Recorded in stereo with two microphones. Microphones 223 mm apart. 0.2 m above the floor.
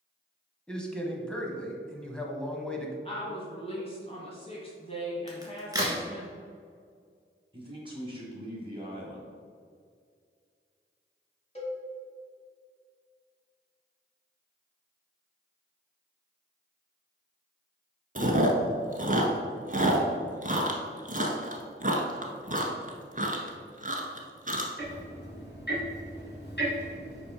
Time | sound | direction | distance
0.7 | a man speaking | 5° left (ahead or behind) | 1.1 m
3.0 | a woman speaking | 25° left (ahead or behind) | 1.8 m
5.3 | a crack | 15° right (ahead or behind) | 1.9 m
7.5 | a man speaking | 25° right (ahead or behind) | 1.5 m
11.6 | a cowbell | 25° left (ahead or behind) | 1.5 m
18.1 | chewing | 35° right (ahead or behind) | 1.1 m
24.8 | ticking | 50° left (ahead or behind) | 2.5 m